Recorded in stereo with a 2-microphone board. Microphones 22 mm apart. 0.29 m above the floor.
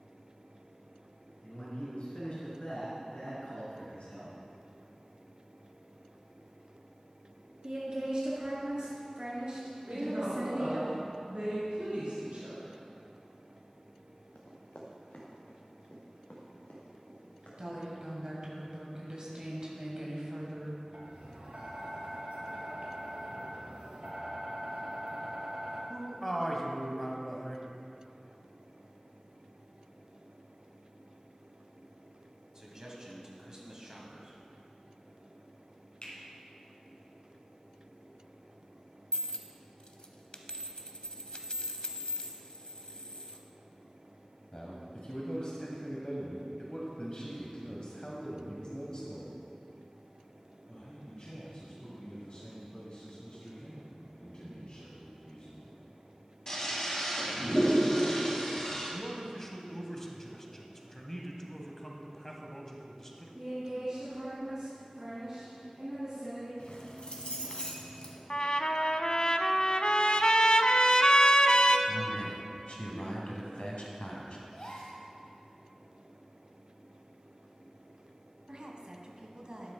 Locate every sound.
1.4 s a man speaking: 65° left (ahead or behind), 3.5 m
7.6 s a woman speaking: 45° right (ahead or behind), 3.5 m
9.9 s a woman speaking: 60° right (ahead or behind), 4 m
14.3 s running footsteps: 65° left (ahead or behind), 2.5 m; by 17.5 s 85° left, 4 m
17.6 s a woman speaking: 40° right (ahead or behind), 1.8 m
20.9 s tapping: 75° right (ahead or behind), 2.5 m
25.9 s a man speaking: 25° left (ahead or behind), 1.4 m
32.5 s a man speaking: 25° right (ahead or behind), 2 m
36.0 s a finger snap: 55° left (ahead or behind), 2.5 m
39.1 s a dropped coin: 45° left (ahead or behind), 0.8 m
44.5 s a man speaking: 40° left (ahead or behind), 1.4 m
50.7 s a man speaking: 45° left (ahead or behind), 2.5 m
56.5 s a toilet flushing: 30° left (ahead or behind), 2 m
58.9 s a man speaking: 15° left (ahead or behind), 1.3 m
63.4 s a woman speaking: 25° right (ahead or behind), 2.5 m
66.6 s keys jangling: 50° left (ahead or behind), 1.3 m
68.3 s a trumpet: 45° left (ahead or behind), 0.6 m
71.9 s a man speaking: 55° left (ahead or behind), 2 m
74.5 s a gasp: 45° left (ahead or behind), 1.7 m
78.5 s a woman speaking: 40° right (ahead or behind), 1.6 m